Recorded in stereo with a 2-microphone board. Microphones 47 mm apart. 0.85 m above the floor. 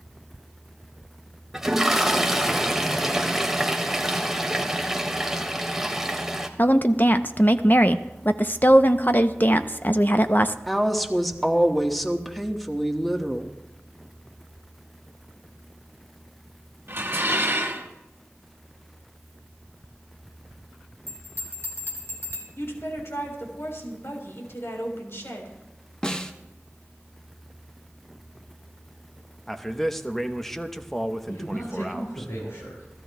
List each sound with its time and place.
1.5 s a toilet flushing: 10° right (ahead or behind), 1.2 m
6.6 s a woman speaking: 40° left (ahead or behind), 0.7 m
10.7 s a woman speaking: centre (ahead or behind), 1.3 m
16.9 s dishes clattering: 50° right (ahead or behind), 1.5 m
21.1 s a bell: 60° left (ahead or behind), 3.5 m
22.6 s a woman speaking: 55° left (ahead or behind), 3.5 m
26.0 s a snare drum: 15° left (ahead or behind), 1.0 m
29.5 s a man speaking: 5° left (ahead or behind), 0.8 m
31.3 s a man speaking: 70° left (ahead or behind), 9.5 m